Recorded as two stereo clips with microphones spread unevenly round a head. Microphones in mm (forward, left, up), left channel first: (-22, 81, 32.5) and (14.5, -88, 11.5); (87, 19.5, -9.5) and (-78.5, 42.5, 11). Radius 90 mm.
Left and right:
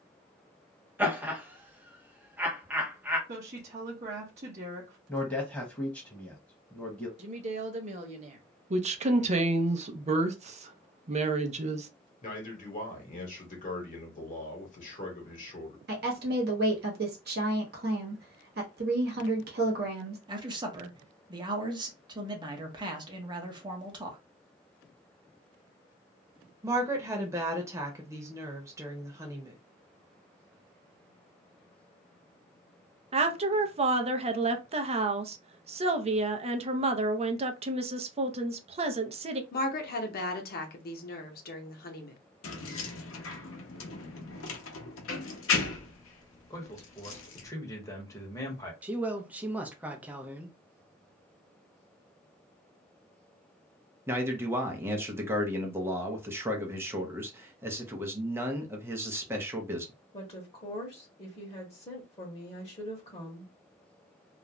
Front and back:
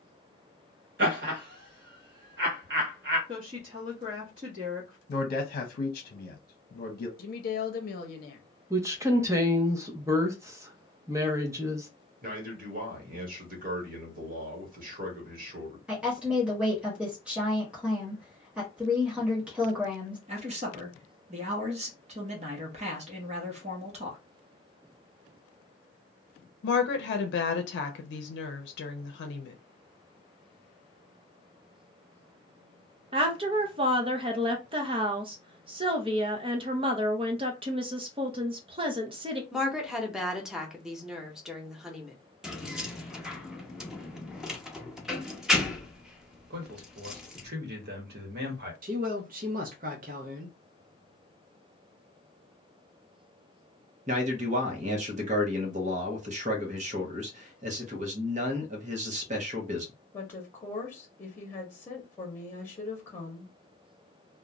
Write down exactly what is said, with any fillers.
So she telegraphed to Derek, "Nor death hath reached him yet, nor guilt." Jimmy Dale the Millionaire. Which contains births, marriages. "Neither do I," answered the guardian of the law with a shrug of his shoulders. "I estimated the weight of this giant clam at three hundred kilograms. After supper, the hours till midnight are passed in rather formal talk. Margaret had a bad attack of these nerves during the honeymoon. After her father had left the house, Sylvia and her mother went up to Missus Fulton's pleasant sitting. Margaret had a bad attack of these nerves during the honeymoon. Wigglesworth attributed them to the vampire. "She will, she must," cried Calhoun. "Neither do I," answered the guardian of the law with a shrug of his shoulders, as if it was none of his especial business. "But of course, if you had sent for me, I should have come."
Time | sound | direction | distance
1.0 | laughter | 155° right | 1.1 m
3.3 | a woman speaking | 125° right | 0.8 m
5.1 | a man speaking | 20° left | 0.7 m
7.2 | a woman speaking | 35° right | 0.8 m
8.7 | a woman speaking | 110° right | 0.6 m
12.2 | a man speaking | 140° left | 1.3 m
15.9 | a woman speaking | 100° right | 1.0 m
20.3 | a man speaking | 135° right | 0.9 m
26.6 | a woman speaking | 5° right | 0.6 m
33.1 | a woman speaking | 125° right | 0.5 m
39.5 | a woman speaking | 80° left | 0.8 m
42.4 | keys jangling | 85° left | 0.7 m
46.5 | a man speaking | 175° left | 1.1 m
48.8 | a man speaking | 150° right | 0.6 m
54.1 | a man speaking | 145° right | 0.7 m
60.1 | a woman speaking | 55° left | 0.9 m